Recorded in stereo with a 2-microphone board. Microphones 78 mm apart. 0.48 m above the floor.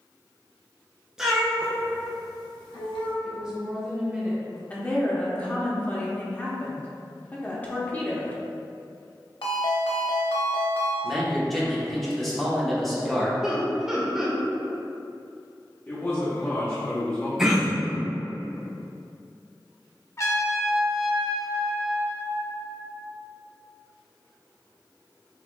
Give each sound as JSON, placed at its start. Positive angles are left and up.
{"t": 1.2, "sound": "a cat meowing", "side_deg": -5, "distance_m": 1.0}
{"t": 3.2, "sound": "a woman speaking", "side_deg": -10, "distance_m": 1.2}
{"t": 4.7, "sound": "a woman speaking", "side_deg": 20, "distance_m": 0.8}
{"t": 9.4, "sound": "a ringtone", "side_deg": 85, "distance_m": 0.7}
{"t": 11.0, "sound": "a man speaking", "side_deg": 5, "distance_m": 0.9}
{"t": 13.4, "sound": "laughter", "side_deg": -5, "distance_m": 1.1}
{"t": 15.9, "sound": "a man speaking", "side_deg": 30, "distance_m": 0.9}
{"t": 17.4, "sound": "throat clearing", "side_deg": -5, "distance_m": 1.1}
{"t": 20.2, "sound": "a trumpet", "side_deg": 40, "distance_m": 0.6}